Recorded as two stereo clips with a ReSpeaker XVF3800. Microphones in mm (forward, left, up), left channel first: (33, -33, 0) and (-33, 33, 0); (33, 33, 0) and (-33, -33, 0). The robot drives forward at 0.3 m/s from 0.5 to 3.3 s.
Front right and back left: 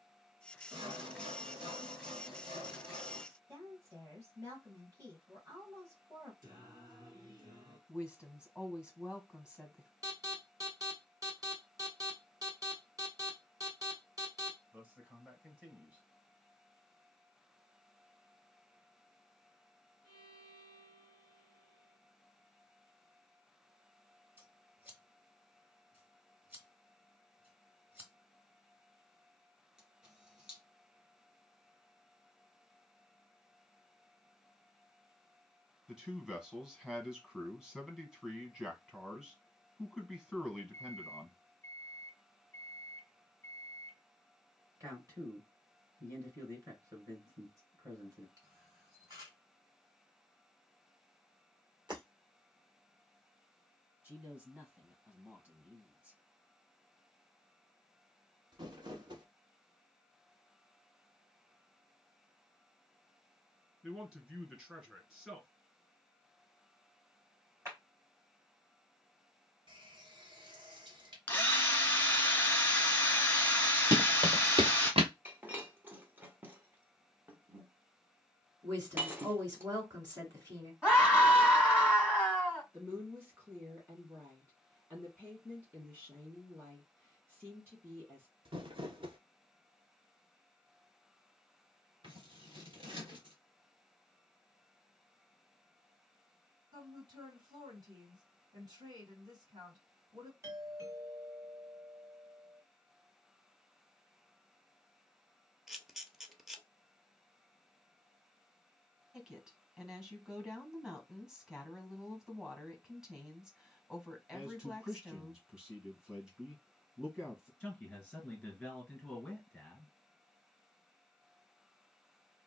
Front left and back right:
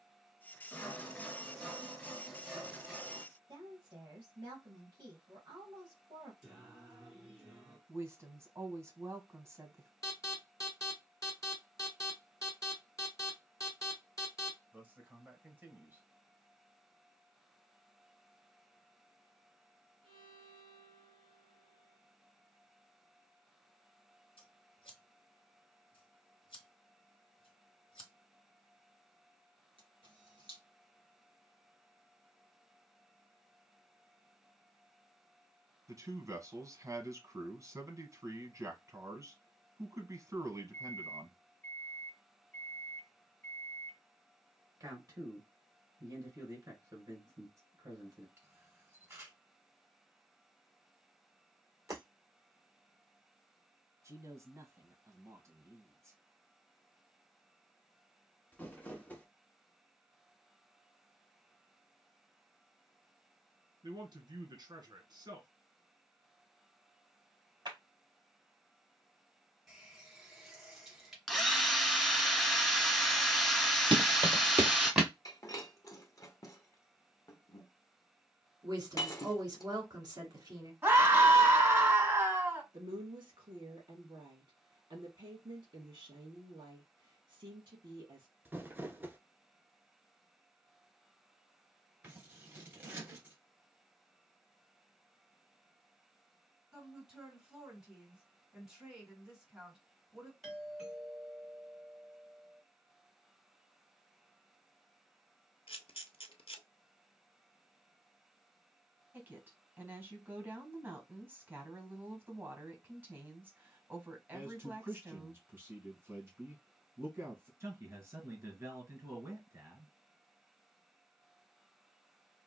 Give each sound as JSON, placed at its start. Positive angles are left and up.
{"t": 0.7, "sound": "sawing", "azimuth_deg": 115, "distance_m": 0.9}
{"t": 3.5, "sound": "a woman speaking", "azimuth_deg": 180, "distance_m": 3.0}
{"t": 6.4, "sound": "singing", "azimuth_deg": 145, "distance_m": 1.5}
{"t": 7.9, "sound": "a woman speaking", "azimuth_deg": -155, "distance_m": 1.1}
{"t": 10.0, "sound": "an alarm", "azimuth_deg": 90, "distance_m": 1.5}
{"t": 14.7, "sound": "a man speaking", "azimuth_deg": -175, "distance_m": 1.0}
{"t": 20.0, "sound": "a violin", "azimuth_deg": -155, "distance_m": 2.0}
{"t": 24.4, "sound": "scissors", "azimuth_deg": 70, "distance_m": 1.1}
{"t": 29.8, "sound": "a camera shutter", "azimuth_deg": -145, "distance_m": 2.5}
{"t": 35.9, "sound": "a man speaking", "azimuth_deg": -145, "distance_m": 1.2}
{"t": 40.7, "sound": "a microwave", "azimuth_deg": 0, "distance_m": 1.2}
{"t": 44.8, "sound": "a man speaking", "azimuth_deg": 180, "distance_m": 1.9}
{"t": 48.4, "sound": "a camera shutter", "azimuth_deg": 170, "distance_m": 2.0}
{"t": 51.9, "sound": "breaking glass", "azimuth_deg": 170, "distance_m": 1.7}
{"t": 54.0, "sound": "a man speaking", "azimuth_deg": -165, "distance_m": 1.4}
{"t": 58.5, "sound": "crumpling", "azimuth_deg": 115, "distance_m": 1.0}
{"t": 63.8, "sound": "a man speaking", "azimuth_deg": -145, "distance_m": 1.5}
{"t": 67.7, "sound": "a clap", "azimuth_deg": -170, "distance_m": 3.5}
{"t": 69.7, "sound": "a running tap", "azimuth_deg": 140, "distance_m": 1.2}
{"t": 71.3, "sound": "a drill", "azimuth_deg": -35, "distance_m": 0.9}
{"t": 73.9, "sound": "running footsteps", "azimuth_deg": -175, "distance_m": 1.7}
{"t": 75.2, "sound": "breaking glass", "azimuth_deg": 75, "distance_m": 0.8}
{"t": 78.6, "sound": "a woman speaking", "azimuth_deg": -175, "distance_m": 3.5}
{"t": 80.8, "sound": "a scream", "azimuth_deg": -165, "distance_m": 1.7}
{"t": 82.7, "sound": "a woman speaking", "azimuth_deg": -160, "distance_m": 3.0}
{"t": 88.5, "sound": "crumpling", "azimuth_deg": 155, "distance_m": 0.6}
{"t": 92.0, "sound": "scissors", "azimuth_deg": 155, "distance_m": 1.7}
{"t": 96.7, "sound": "a woman speaking", "azimuth_deg": 145, "distance_m": 1.9}
{"t": 100.4, "sound": "a doorbell", "azimuth_deg": 130, "distance_m": 1.8}
{"t": 105.7, "sound": "a camera shutter", "azimuth_deg": 50, "distance_m": 0.6}
{"t": 109.1, "sound": "a woman speaking", "azimuth_deg": -150, "distance_m": 1.0}
{"t": 114.3, "sound": "a man speaking", "azimuth_deg": -150, "distance_m": 1.4}
{"t": 117.6, "sound": "a man speaking", "azimuth_deg": -135, "distance_m": 1.4}